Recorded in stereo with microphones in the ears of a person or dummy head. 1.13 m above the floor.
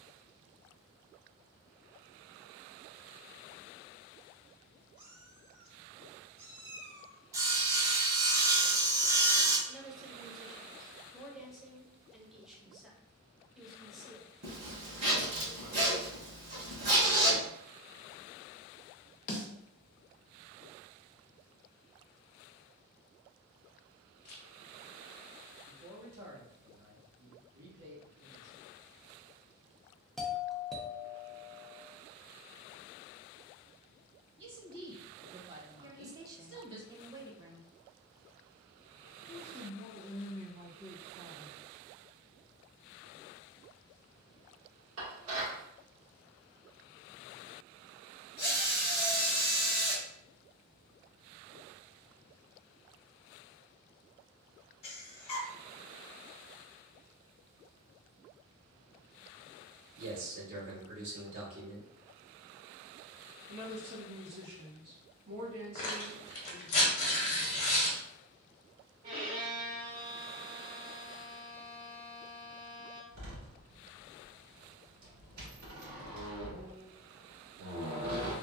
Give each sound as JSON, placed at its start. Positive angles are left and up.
{"t": 5.0, "sound": "a cat meowing", "side_deg": -50, "distance_m": 1.6}
{"t": 7.3, "sound": "sawing", "side_deg": -15, "distance_m": 0.6}
{"t": 9.7, "sound": "a woman speaking", "side_deg": 0, "distance_m": 0.7}
{"t": 14.4, "sound": "a zipper", "side_deg": -55, "distance_m": 2.0}
{"t": 19.3, "sound": "a snare drum", "side_deg": 50, "distance_m": 0.9}
{"t": 24.2, "sound": "a zipper", "side_deg": 55, "distance_m": 0.8}
{"t": 25.7, "sound": "a man speaking", "side_deg": -55, "distance_m": 1.1}
{"t": 30.2, "sound": "a doorbell", "side_deg": 0, "distance_m": 0.6}
{"t": 34.4, "sound": "a woman speaking", "side_deg": -30, "distance_m": 1.0}
{"t": 35.8, "sound": "a woman speaking", "side_deg": -20, "distance_m": 0.6}
{"t": 39.3, "sound": "a woman speaking", "side_deg": -40, "distance_m": 1.2}
{"t": 45.0, "sound": "dishes clattering", "side_deg": -80, "distance_m": 1.9}
{"t": 48.4, "sound": "a drill", "side_deg": 20, "distance_m": 0.6}
{"t": 54.8, "sound": "breathing", "side_deg": 35, "distance_m": 1.2}
{"t": 60.0, "sound": "a man speaking", "side_deg": -70, "distance_m": 1.9}
{"t": 63.5, "sound": "a woman speaking", "side_deg": -55, "distance_m": 1.4}
{"t": 65.8, "sound": "tearing paper", "side_deg": 45, "distance_m": 1.0}
{"t": 69.0, "sound": "a violin", "side_deg": -20, "distance_m": 0.6}
{"t": 73.1, "sound": "a door slam", "side_deg": -85, "distance_m": 1.9}